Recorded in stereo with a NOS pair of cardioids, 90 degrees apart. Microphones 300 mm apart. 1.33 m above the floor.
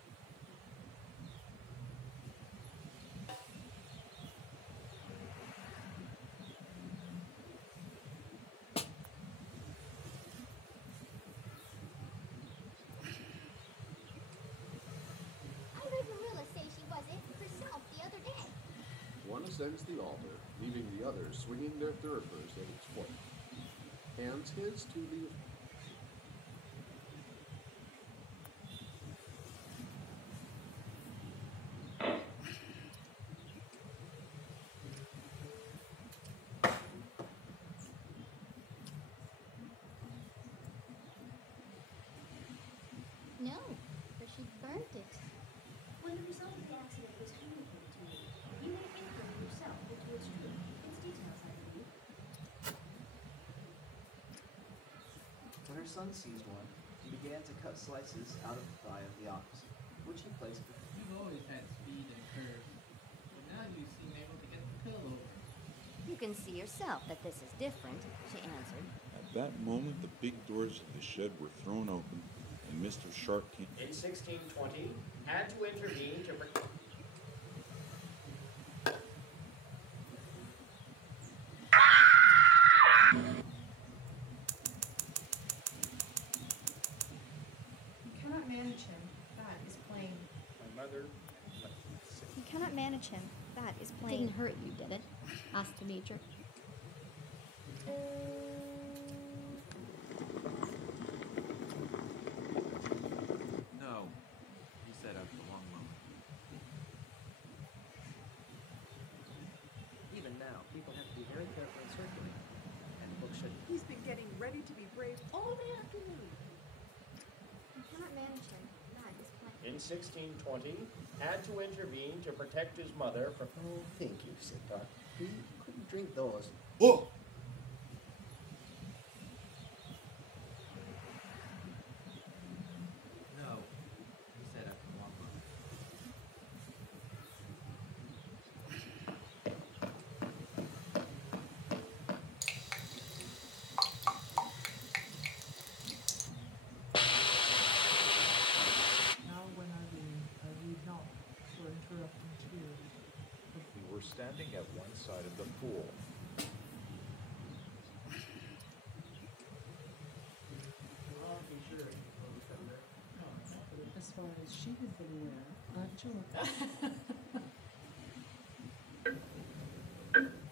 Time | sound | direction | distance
3.3 | a snare drum | 60° left | 2.5 m
8.8 | a snare drum | 20° left | 0.8 m
15.7 | a woman speaking | 10° left | 3.5 m
19.2 | a man speaking | 20° right | 1.9 m
32.0 | a pop | straight ahead | 3.5 m
36.6 | a door slam | 40° left | 4 m
43.4 | a woman speaking | 15° right | 2.0 m
46.0 | a woman speaking | 55° left | 4.5 m
52.6 | a whoosh | 50° right | 1.8 m
55.7 | a man speaking | 5° left | 3.5 m
60.9 | a man speaking | 55° left | 5.5 m
66.1 | a woman speaking | straight ahead | 0.7 m
69.1 | a man speaking | 25° right | 0.7 m
73.8 | a man speaking | 50° left | 5.5 m
76.5 | chopping | 65° left | 2.5 m
81.7 | a scream | 40° right | 0.8 m
84.5 | scissors | 55° right | 0.6 m
88.0 | a woman speaking | 65° left | 6 m
90.6 | a man speaking | straight ahead | 3.5 m
92.4 | a woman speaking | 25° left | 0.6 m
94.0 | a woman speaking | 15° left | 1.0 m
97.9 | a guitar | 20° left | 3 m
99.7 | boiling | 40° left | 0.6 m
103.7 | a man speaking | 60° left | 1.0 m
110.1 | a man speaking | 60° left | 1.1 m
113.7 | a woman speaking | 40° left | 1.3 m
117.8 | a woman speaking | 40° right | 1.6 m
119.6 | a man speaking | 15° right | 2.5 m
123.5 | a man speaking | 15° left | 3 m
126.8 | a shout | 25° right | 0.8 m
133.3 | a man speaking | 45° left | 3.5 m
139.1 | running footsteps | 65° left | 4 m
142.4 | dripping | straight ahead | 1.3 m
146.9 | a hiss | 15° left | 0.6 m
149.2 | a woman speaking | 10° right | 3.5 m
153.7 | a man speaking | 5° left | 4 m
156.4 | a snare drum | 45° left | 4.5 m
161.1 | a man speaking | 60° left | 4.5 m
163.9 | a woman speaking | 35° left | 1.7 m
166.3 | a giggle | 10° left | 4 m
169.1 | ticking | 35° right | 1.9 m